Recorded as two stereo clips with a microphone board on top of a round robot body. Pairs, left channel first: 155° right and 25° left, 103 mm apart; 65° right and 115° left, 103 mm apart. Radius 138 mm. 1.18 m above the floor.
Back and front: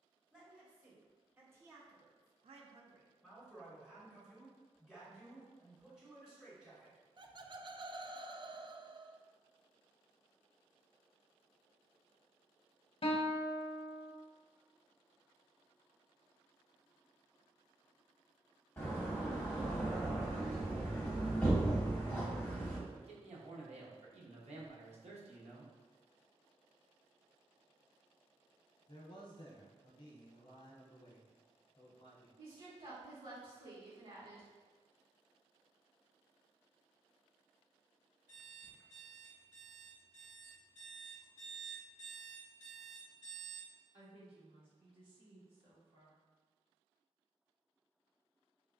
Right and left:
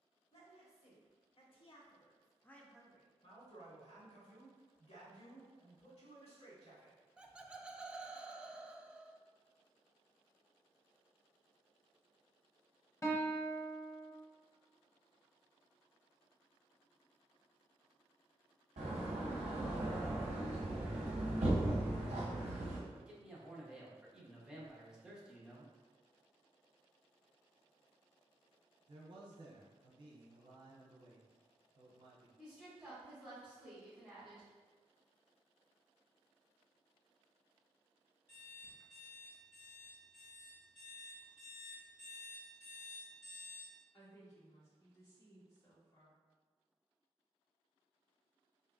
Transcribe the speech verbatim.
Let me have soup and tea afterwards. I'm hungry. Mouth, or I will handcuff you, gag you, and put you in a straitjacket. There was there a being alive and awake, though it might be. He stripped up his left sleeve and added, I think you must be deceived so far.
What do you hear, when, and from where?
0.3 s a woman speaking: 60° right, 1.7 m; by 3.1 s 50° left, 0.7 m
3.2 s a woman speaking: 60° right, 1.8 m
7.2 s laughter: 35° left, 0.5 m
13.0 s a guitar: 130° right, 0.6 m
18.8 s a door slam: 130° left, 0.5 m
22.9 s a man speaking: 30° left, 0.9 m
28.9 s a man speaking: 155° left, 0.6 m
32.4 s a woman speaking: 30° left, 1.7 m
38.3 s an alarm clock: 110° right, 0.6 m
43.9 s a woman speaking: 5° right, 1.6 m